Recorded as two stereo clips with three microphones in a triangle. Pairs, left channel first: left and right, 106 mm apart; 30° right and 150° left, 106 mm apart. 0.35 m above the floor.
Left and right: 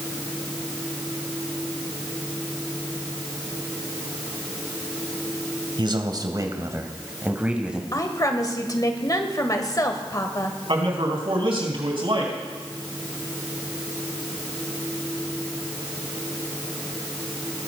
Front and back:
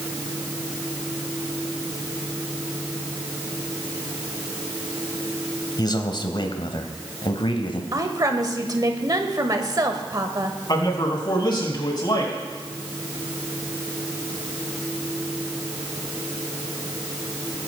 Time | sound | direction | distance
5.8 | a man speaking | 65° right | 1.5 m
7.9 | a woman speaking | 120° left | 1.2 m
10.7 | a man speaking | 70° right | 3.5 m